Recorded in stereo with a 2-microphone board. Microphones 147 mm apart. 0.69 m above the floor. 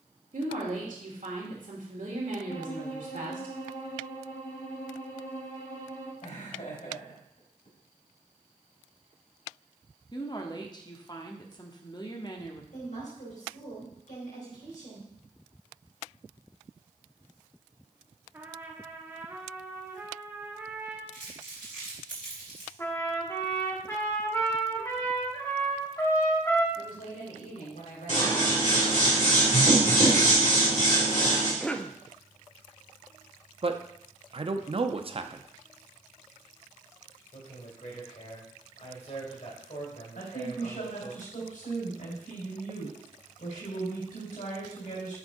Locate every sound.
0.3 s a woman speaking: 65° right (ahead or behind), 2.5 m
2.5 s a violin: 85° left, 3.5 m
6.2 s laughter: 70° left (ahead or behind), 3.5 m
10.1 s a woman speaking: 30° left (ahead or behind), 1.0 m
12.7 s a woman speaking: 60° left (ahead or behind), 4.5 m
18.3 s a trumpet: 15° right (ahead or behind), 1.0 m
21.1 s crumpling: 70° left (ahead or behind), 4 m
22.8 s a trumpet: 20° left (ahead or behind), 1.6 m
26.8 s a woman speaking: 80° left, 3 m
28.1 s scissors: 55° left (ahead or behind), 3.5 m
31.6 s a cough: 10° left (ahead or behind), 0.5 m
33.6 s a man speaking: 40° right (ahead or behind), 0.6 m
37.3 s a man speaking: 55° left (ahead or behind), 3 m
40.1 s a woman speaking: 75° left (ahead or behind), 4 m